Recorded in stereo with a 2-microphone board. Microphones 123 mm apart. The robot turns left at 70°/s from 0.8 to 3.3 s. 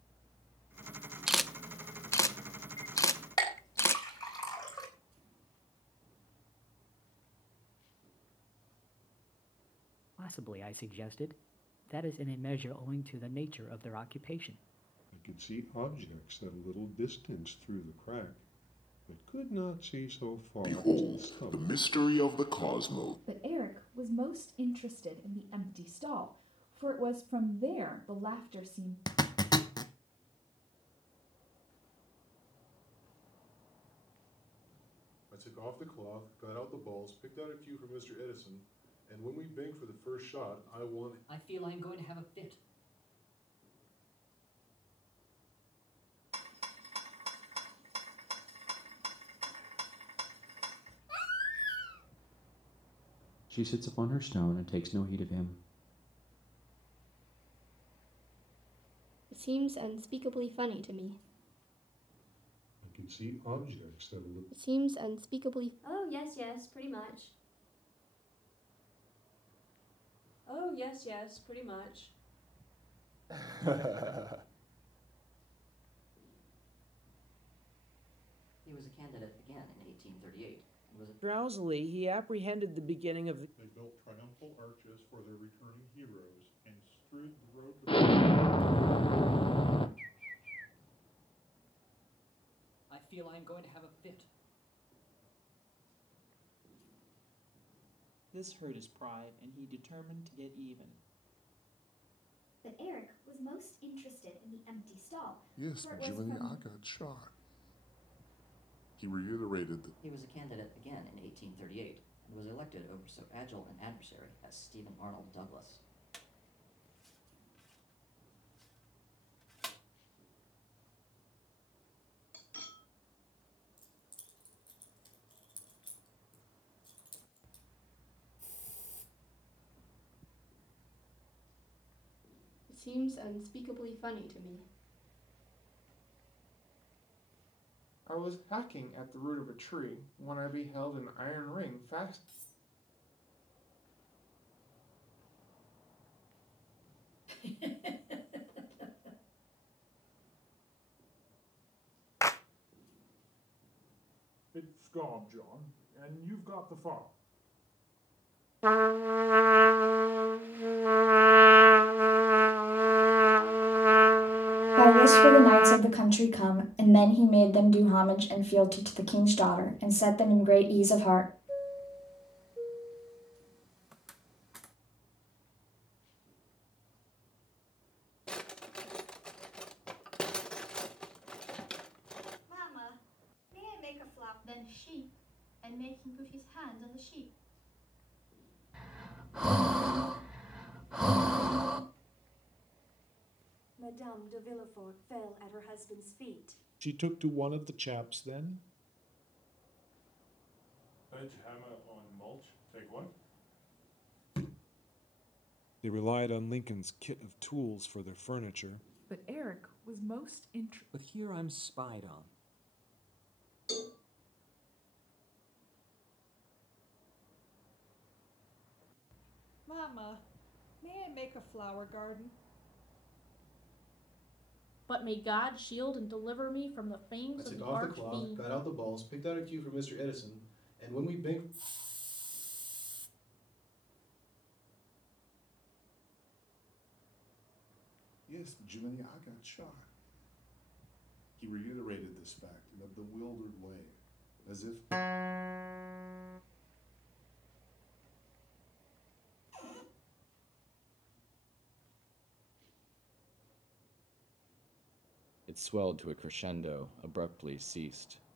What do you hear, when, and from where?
1.3 s a camera shutter: 5° right (ahead or behind), 0.7 m; by 4.0 s 20° left (ahead or behind), 0.7 m
3.4 s a clink: 35° left (ahead or behind), 4 m
10.2 s a man speaking: 15° left (ahead or behind), 0.7 m
15.1 s a man speaking: 80° left, 1.6 m
20.6 s a man speaking: 40° left (ahead or behind), 1.0 m
23.3 s a woman speaking: 55° right (ahead or behind), 2 m
29.1 s a zipper: 35° left (ahead or behind), 0.8 m
35.3 s a man speaking: 20° left (ahead or behind), 6 m
41.3 s a man speaking: 55° left (ahead or behind), 4.5 m
46.3 s a rattle: 60° right (ahead or behind), 1.7 m
51.1 s a baby crying: 40° left (ahead or behind), 4.5 m
53.5 s a man speaking: 35° left (ahead or behind), 1.0 m
59.3 s a woman speaking: 55° right (ahead or behind), 1.2 m
62.8 s a man speaking: 65° right (ahead or behind), 3.5 m
64.5 s a woman speaking: 40° right (ahead or behind), 0.8 m
65.8 s a woman speaking: 15° left (ahead or behind), 5 m
70.5 s a woman speaking: 45° left (ahead or behind), 5 m
73.3 s laughter: 30° right (ahead or behind), 0.9 m
78.7 s a man speaking: 45° left (ahead or behind), 4 m
81.2 s a woman speaking: 60° right (ahead or behind), 0.8 m
83.6 s a man speaking: 90° left, 4.5 m
87.9 s an explosion: 45° left (ahead or behind), 1.1 m
90.0 s a bird: 5° right (ahead or behind), 1.1 m
92.9 s a man speaking: 50° left (ahead or behind), 3 m
98.3 s a woman speaking: 65° right (ahead or behind), 2.5 m
102.6 s a woman speaking: 70° left (ahead or behind), 4.5 m
105.6 s a man speaking: 40° left (ahead or behind), 1.1 m
110.0 s a man speaking: 80° left, 3.5 m
116.1 s a squeak: centre (ahead or behind), 1.4 m
122.3 s cutlery clinking: 15° left (ahead or behind), 2.5 m
123.8 s keys jangling: 40° left (ahead or behind), 4 m
128.4 s a hiss: 80° left, 2 m
132.7 s a woman speaking: 40° left (ahead or behind), 5 m
138.1 s a man speaking: 55° left (ahead or behind), 2.5 m
142.3 s cutlery clinking: 45° left (ahead or behind), 5.5 m
147.3 s a giggle: 70° left (ahead or behind), 6 m
152.2 s a clap: 25° left (ahead or behind), 0.5 m
154.5 s a man speaking: 20° right (ahead or behind), 3 m
158.6 s a trumpet: 15° right (ahead or behind), 1.3 m
164.8 s a woman speaking: 65° left (ahead or behind), 4 m
171.5 s a chime: centre (ahead or behind), 0.9 m
178.3 s a drawer: 5° left (ahead or behind), 0.9 m
182.5 s a woman speaking: 80° left, 9.5 m
184.4 s a woman speaking: 15° left (ahead or behind), 5.5 m
188.7 s breathing: 5° right (ahead or behind), 1.9 m
193.8 s a woman speaking: 20° left (ahead or behind), 4.5 m
196.8 s a man speaking: 80° right, 1.1 m
201.1 s hammering: 50° left (ahead or behind), 5.5 m
205.8 s a man speaking: 70° left (ahead or behind), 0.5 m
209.1 s a woman speaking: 15° right (ahead or behind), 1.9 m
210.9 s a man speaking: 45° right (ahead or behind), 0.8 m
213.7 s a cowbell: 30° left (ahead or behind), 6 m
219.7 s a woman speaking: 55° left (ahead or behind), 1.4 m
224.9 s a woman speaking: 40° left (ahead or behind), 2 m
227.4 s a man speaking: 55° left (ahead or behind), 7 m
231.5 s a hiss: 40° right (ahead or behind), 0.9 m
238.3 s a man speaking: 75° left (ahead or behind), 3 m
244.9 s a guitar: 15° right (ahead or behind), 1.0 m
249.5 s a cupboard door: 65° left (ahead or behind), 5.5 m
255.5 s a man speaking: 70° right (ahead or behind), 0.5 m